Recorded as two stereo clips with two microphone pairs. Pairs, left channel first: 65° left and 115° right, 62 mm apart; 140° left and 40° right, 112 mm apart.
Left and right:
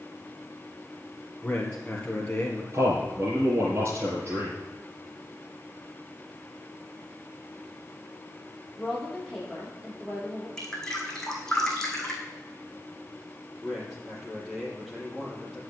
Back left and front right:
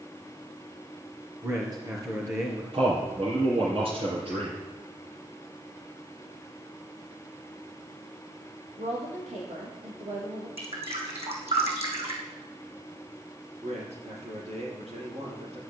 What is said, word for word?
Rent after a day with... Come, the little one must have a drink. Roll them in paper and throw them away. Rent after a day in which anyone lived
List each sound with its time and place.
1.4 s a man speaking: straight ahead, 1.8 m
2.7 s a man speaking: 65° right, 4.5 m
8.8 s a woman speaking: 25° right, 7.5 m
10.6 s dripping: 15° right, 3.5 m
13.6 s a man speaking: 30° right, 6 m